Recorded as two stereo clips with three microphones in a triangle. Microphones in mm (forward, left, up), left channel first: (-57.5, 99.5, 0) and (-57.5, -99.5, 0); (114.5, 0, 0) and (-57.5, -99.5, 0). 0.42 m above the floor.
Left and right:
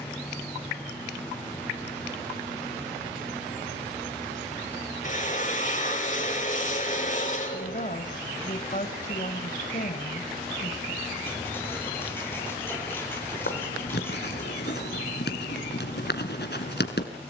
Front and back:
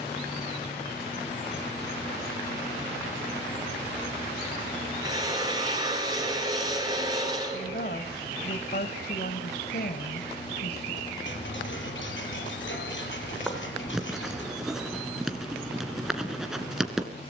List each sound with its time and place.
5.0 s a drill: 140° left, 3.5 m
7.5 s a woman speaking: 50° left, 2.0 m
11.3 s ticking: 10° left, 6 m
13.5 s writing: 120° left, 2 m